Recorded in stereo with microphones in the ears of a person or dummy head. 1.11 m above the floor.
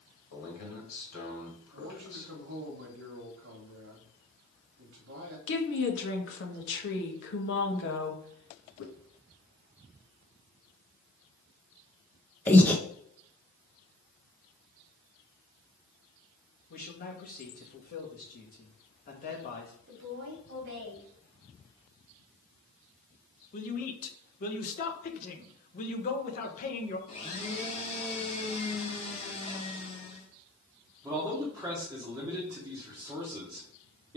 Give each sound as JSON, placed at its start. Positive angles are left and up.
{"t": 0.3, "sound": "a man speaking", "side_deg": 75, "distance_m": 2.5}
{"t": 1.7, "sound": "a man speaking", "side_deg": -55, "distance_m": 1.3}
{"t": 5.5, "sound": "a woman speaking", "side_deg": 60, "distance_m": 1.4}
{"t": 12.5, "sound": "breathing", "side_deg": 10, "distance_m": 0.7}
{"t": 16.7, "sound": "a man speaking", "side_deg": 45, "distance_m": 1.3}
{"t": 19.9, "sound": "a woman speaking", "side_deg": -60, "distance_m": 1.3}
{"t": 23.5, "sound": "a woman speaking", "side_deg": 40, "distance_m": 1.0}
{"t": 27.1, "sound": "a blender", "side_deg": 30, "distance_m": 1.2}
{"t": 31.0, "sound": "a man speaking", "side_deg": -10, "distance_m": 0.9}